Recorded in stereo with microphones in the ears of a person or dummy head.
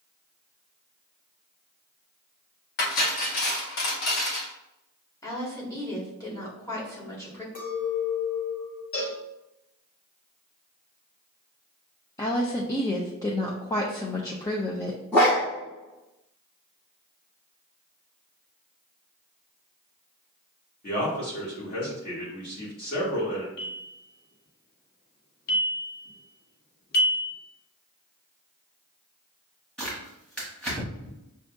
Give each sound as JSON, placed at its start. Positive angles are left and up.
{"t": 2.8, "sound": "cutlery clinking", "side_deg": 55, "distance_m": 1.1}
{"t": 5.2, "sound": "a woman speaking", "side_deg": 20, "distance_m": 1.4}
{"t": 7.5, "sound": "a clink", "side_deg": 45, "distance_m": 1.2}
{"t": 8.9, "sound": "a cowbell", "side_deg": 75, "distance_m": 1.6}
{"t": 12.2, "sound": "a woman speaking", "side_deg": 15, "distance_m": 0.6}
{"t": 15.1, "sound": "a dog barking", "side_deg": 5, "distance_m": 0.9}
{"t": 20.8, "sound": "a man speaking", "side_deg": 50, "distance_m": 1.8}
{"t": 23.6, "sound": "a bell", "side_deg": 50, "distance_m": 1.2}
{"t": 29.8, "sound": "tearing paper", "side_deg": 10, "distance_m": 1.5}